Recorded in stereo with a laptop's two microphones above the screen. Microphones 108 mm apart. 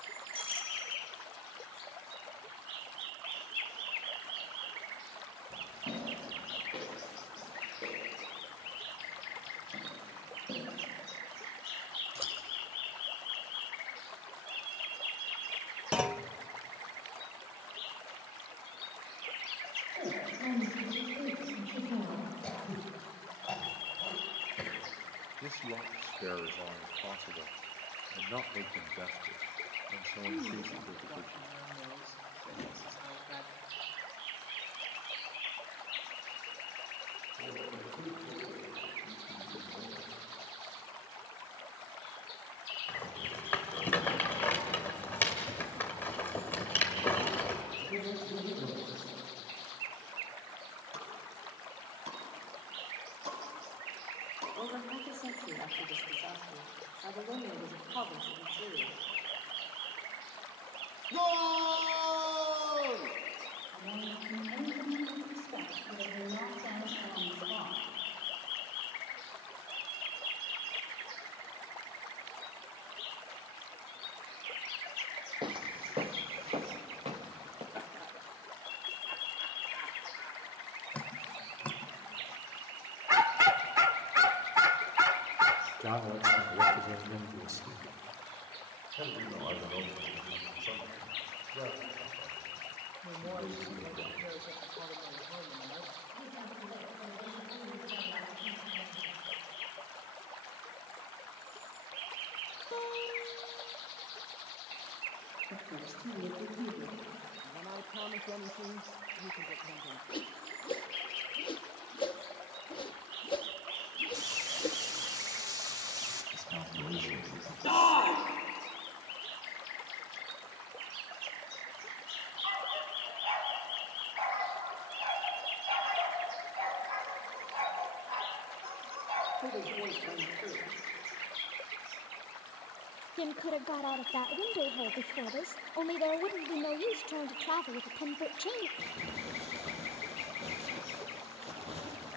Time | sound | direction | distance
0.3 | a doorbell | 55° right (ahead or behind) | 1.6 m
5.5 | footsteps | 50° right (ahead or behind) | 9.5 m
12.2 | scissors | 75° right (ahead or behind) | 3.5 m
15.9 | a clunk | 10° right (ahead or behind) | 0.7 m
19.9 | a woman speaking | 85° right | 5 m
22.4 | throat clearing | 5° left (ahead or behind) | 3.5 m
25.4 | a man speaking | 20° right (ahead or behind) | 0.9 m
30.3 | a woman speaking | 20° right (ahead or behind) | 1.8 m
32.5 | a whoosh | 75° left (ahead or behind) | 0.8 m
37.4 | a man speaking | 80° right | 6 m
42.9 | a rattle | 20° left (ahead or behind) | 2.5 m
47.7 | a man speaking | 40° right (ahead or behind) | 7.5 m
50.9 | a pop | 85° right | 6 m
54.5 | a woman speaking | 25° right (ahead or behind) | 1.9 m
61.1 | a shout | 65° right (ahead or behind) | 1.7 m
63.7 | a woman speaking | 80° right | 5.5 m
75.4 | footsteps | 45° right (ahead or behind) | 1.4 m
77.7 | laughter | 25° right (ahead or behind) | 2 m
80.9 | dripping | 15° left (ahead or behind) | 1.0 m
83.1 | a dog barking | 35° right (ahead or behind) | 1.1 m
85.8 | a man speaking | 30° right (ahead or behind) | 3.5 m
88.9 | a man speaking | 40° right (ahead or behind) | 3.5 m
93.0 | a woman speaking | 50° right (ahead or behind) | 1.2 m
96.1 | a woman speaking | 40° right (ahead or behind) | 6 m
102.7 | a guitar | 65° left (ahead or behind) | 3 m
105.5 | a woman speaking | 70° right (ahead or behind) | 2.5 m
107.4 | a woman speaking | 50° right (ahead or behind) | 0.8 m
110.1 | a whoosh | 50° left (ahead or behind) | 0.9 m
114.1 | frying | 40° right (ahead or behind) | 3 m
116.3 | a man speaking | 35° right (ahead or behind) | 5.5 m
117.6 | a shout | 70° left (ahead or behind) | 3 m
122.4 | a dog barking | 60° right (ahead or behind) | 4 m
129.4 | a woman speaking | 15° right (ahead or behind) | 2 m
133.2 | a woman speaking | 55° left (ahead or behind) | 0.6 m
138.8 | crumpling | 75° right (ahead or behind) | 5 m